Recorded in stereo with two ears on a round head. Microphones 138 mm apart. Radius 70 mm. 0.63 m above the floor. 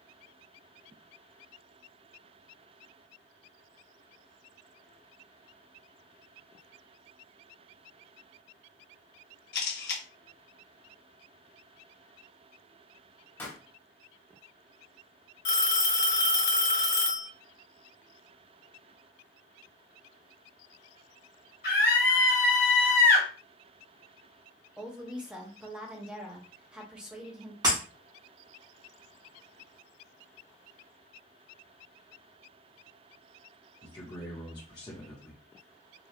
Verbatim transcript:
Old Luisa, the lavandera, had persuaded him. Mister Gray rose precipitately.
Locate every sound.
9.5 s a camera shutter: 75° left (ahead or behind), 0.7 m
13.4 s a pop: 15° left (ahead or behind), 0.8 m
15.4 s a phone ringing: 80° left, 1.4 m
21.6 s a scream: 60° left (ahead or behind), 1.5 m
24.8 s a woman speaking: 5° right (ahead or behind), 0.6 m
27.6 s breaking glass: 25° right (ahead or behind), 0.9 m
33.8 s a man speaking: 30° left (ahead or behind), 0.9 m